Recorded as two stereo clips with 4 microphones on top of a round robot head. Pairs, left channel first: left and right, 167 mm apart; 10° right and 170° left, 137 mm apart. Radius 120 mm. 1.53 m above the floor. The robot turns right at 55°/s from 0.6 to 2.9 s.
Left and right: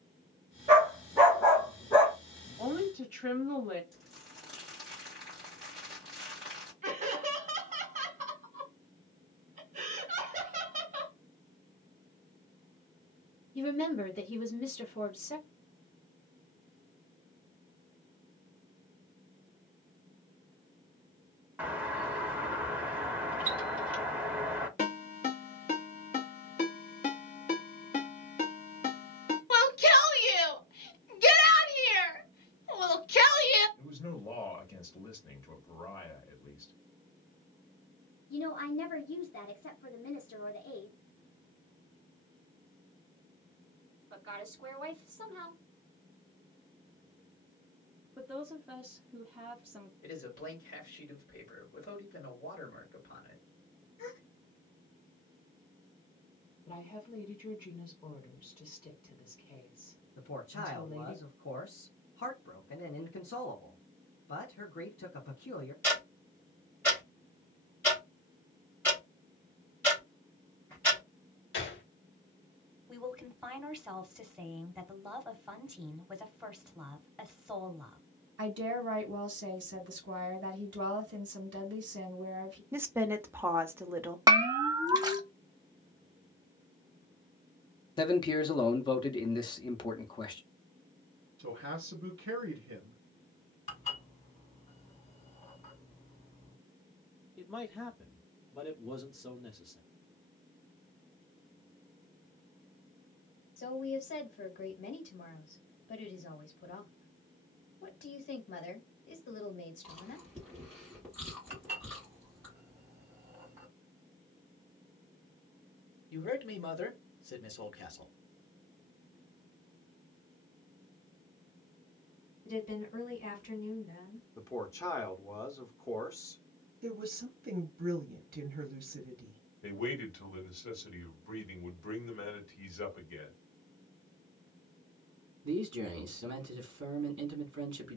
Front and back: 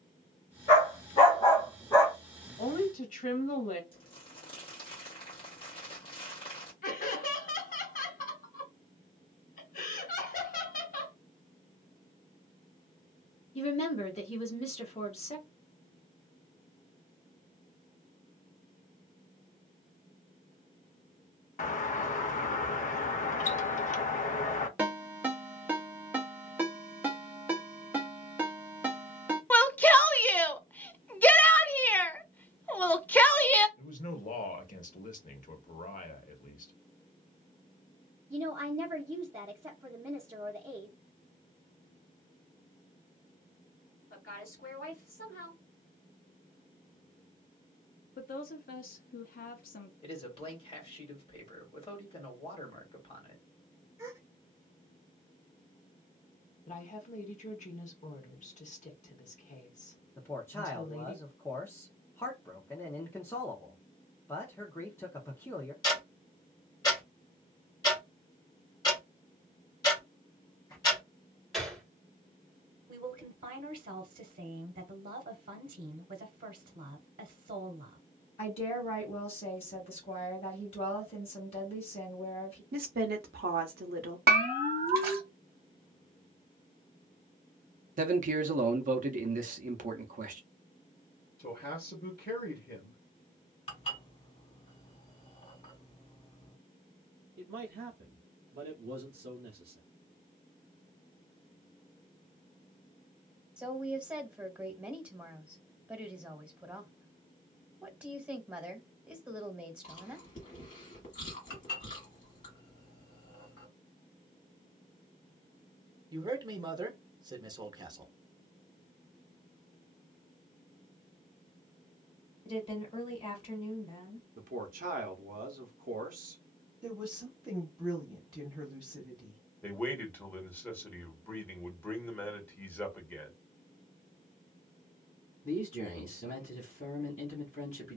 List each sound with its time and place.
0.7 s a dog barking: 35° right, 1.4 m; by 2.1 s 45° left, 1.4 m
2.6 s a woman speaking: 5° right, 1.3 m; by 3.8 s 15° left, 1.3 m
3.9 s crumpling: straight ahead, 1.0 m
6.8 s laughter: 40° right, 0.7 m
13.6 s a woman speaking: 30° left, 1.1 m
21.6 s a doorbell: 10° right, 0.6 m
24.8 s a ringtone: 100° left, 0.6 m
29.5 s a shout: 70° left, 0.7 m
33.8 s a man speaking: 20° left, 0.9 m
38.3 s a woman speaking: 105° left, 0.9 m
44.1 s a woman speaking: 55° right, 1.0 m
48.2 s a woman speaking: 10° right, 0.6 m
50.0 s a man speaking: 40° left, 1.5 m
54.0 s a gasp: 100° left, 1.0 m
56.7 s a woman speaking: 20° left, 1.0 m
60.2 s a man speaking: 60° left, 0.7 m
65.8 s ticking: 15° left, 0.7 m
71.5 s a gunshot: 80° left, 1.3 m
72.9 s a woman speaking: 175° right, 1.0 m
78.4 s a woman speaking: 65° right, 0.8 m
82.7 s a woman speaking: 165° right, 0.5 m
84.3 s a bell: 160° right, 0.6 m
88.0 s a man speaking: 150° left, 0.6 m
91.4 s a man speaking: 60° right, 0.7 m
93.7 s dishes clattering: 25° left, 1.7 m
97.4 s a man speaking: straight behind, 0.6 m
103.6 s a woman speaking: 90° left, 1.4 m
109.8 s chewing: 15° left, 1.5 m
111.5 s dishes clattering: 30° right, 1.1 m
116.1 s a man speaking: 110° left, 0.8 m
122.5 s a woman speaking: 35° left, 1.6 m
124.4 s a man speaking: 160° left, 0.7 m
126.8 s a woman speaking: 120° right, 0.6 m
129.6 s a man speaking: 65° left, 1.2 m
135.4 s a man speaking: 65° right, 0.9 m